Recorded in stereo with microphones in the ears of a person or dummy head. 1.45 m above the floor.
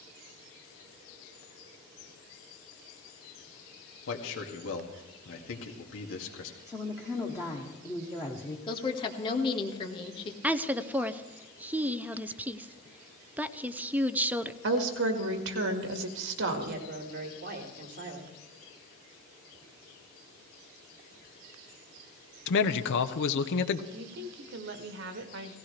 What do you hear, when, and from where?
4.1 s a man speaking: 80° left, 2 m
6.7 s a woman speaking: 15° left (ahead or behind), 1.1 m
8.7 s a woman speaking: 30° left (ahead or behind), 1.7 m
10.4 s a woman speaking: 10° right (ahead or behind), 0.6 m
14.6 s a woman speaking: 75° right (ahead or behind), 1.8 m
16.6 s a woman speaking: 55° right (ahead or behind), 3.5 m
22.5 s a man speaking: 70° left (ahead or behind), 0.9 m
23.9 s a woman speaking: 65° right (ahead or behind), 1.0 m